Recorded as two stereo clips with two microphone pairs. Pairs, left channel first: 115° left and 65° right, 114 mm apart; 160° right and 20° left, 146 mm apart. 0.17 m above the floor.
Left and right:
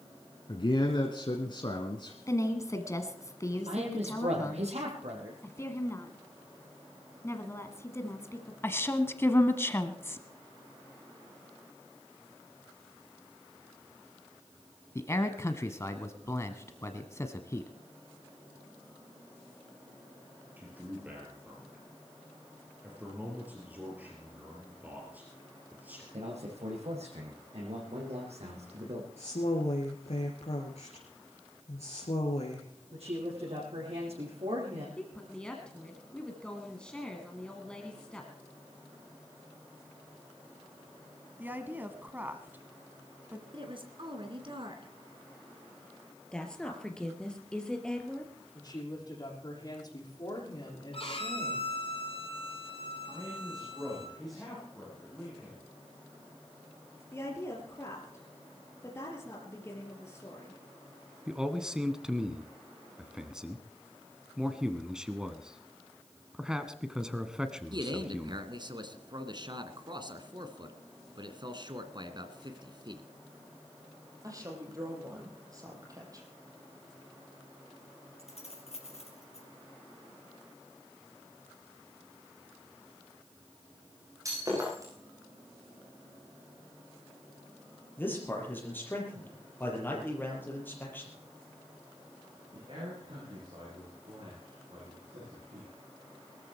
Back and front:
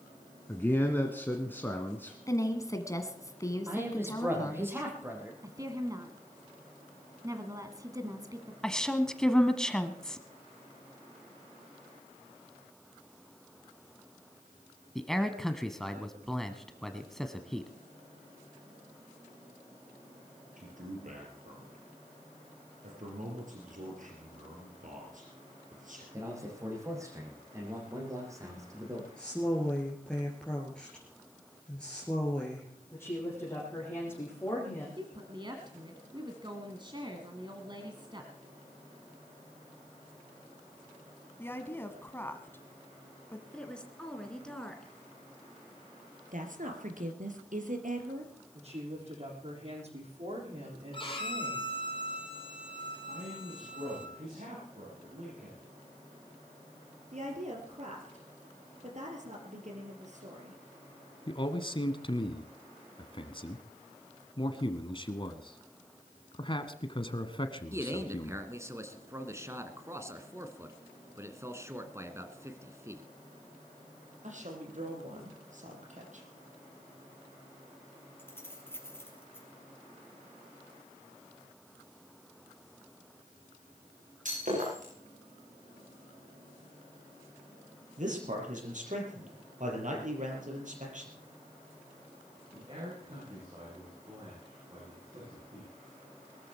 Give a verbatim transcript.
Again, that's said in silence. The name suggests thieves. I am his brother, his half-brother. I fear him not. Nevertheless, he did not speak with me. I shan't give him a chance. The arid countryside was blanched by the excessive heat. She drew back firmly. After a moment's absorption in her own thoughts, and off the forty-fourth Street and walked one block south to the building. Slowly they approached, and slowly. But she lifted up her hands before him. He put me up to it. We was going shares on the old lady's stuff. The idea of craft. But it was already dark. That's not forgiveness, is it, Edward? And she lifted up her hands before him and sang, I am his brother, his half-brother, weeping. The idea of craft, but that is not the beginning of the story. He always seemed to me, I fancy, more human than she was. Perhaps because her affection was so human. He had aimed apparently so as to throw the shot across our forefoot, but it fell short by about fifty feet. I shall redraw one, sobbed Ketch. This part has been strengthened by the nightly rounds of inspection. The arid countryside was blanched by the excessive heat.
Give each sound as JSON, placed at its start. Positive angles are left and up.
{"t": 0.5, "sound": "a man speaking", "azimuth_deg": 130, "distance_m": 1.4}
{"t": 2.3, "sound": "a woman speaking", "azimuth_deg": 155, "distance_m": 1.6}
{"t": 3.7, "sound": "a man speaking", "azimuth_deg": -55, "distance_m": 5.0}
{"t": 5.4, "sound": "a woman speaking", "azimuth_deg": 70, "distance_m": 1.7}
{"t": 8.6, "sound": "a woman speaking", "azimuth_deg": 130, "distance_m": 1.1}
{"t": 14.9, "sound": "a man speaking", "azimuth_deg": 120, "distance_m": 1.1}
{"t": 20.6, "sound": "a man speaking", "azimuth_deg": 10, "distance_m": 4.0}
{"t": 26.1, "sound": "a man speaking", "azimuth_deg": -45, "distance_m": 6.5}
{"t": 29.2, "sound": "a woman speaking", "azimuth_deg": 120, "distance_m": 2.5}
{"t": 32.9, "sound": "a woman speaking", "azimuth_deg": -90, "distance_m": 6.5}
{"t": 35.0, "sound": "a woman speaking", "azimuth_deg": 35, "distance_m": 1.6}
{"t": 41.4, "sound": "a woman speaking", "azimuth_deg": -110, "distance_m": 1.5}
{"t": 43.5, "sound": "a woman speaking", "azimuth_deg": -80, "distance_m": 2.5}
{"t": 46.3, "sound": "a woman speaking", "azimuth_deg": 30, "distance_m": 3.0}
{"t": 48.5, "sound": "a woman speaking", "azimuth_deg": 60, "distance_m": 7.0}
{"t": 50.9, "sound": "a violin", "azimuth_deg": 150, "distance_m": 2.5}
{"t": 53.1, "sound": "a man speaking", "azimuth_deg": 25, "distance_m": 8.5}
{"t": 57.1, "sound": "a woman speaking", "azimuth_deg": 50, "distance_m": 3.5}
{"t": 61.3, "sound": "a man speaking", "azimuth_deg": -140, "distance_m": 1.3}
{"t": 67.7, "sound": "a man speaking", "azimuth_deg": -45, "distance_m": 1.7}
{"t": 74.2, "sound": "a woman speaking", "azimuth_deg": -10, "distance_m": 4.5}
{"t": 78.2, "sound": "keys jangling", "azimuth_deg": 125, "distance_m": 3.5}
{"t": 84.2, "sound": "breaking glass", "azimuth_deg": -5, "distance_m": 9.0}
{"t": 88.0, "sound": "a man speaking", "azimuth_deg": 45, "distance_m": 5.5}
{"t": 92.5, "sound": "a man speaking", "azimuth_deg": -25, "distance_m": 9.5}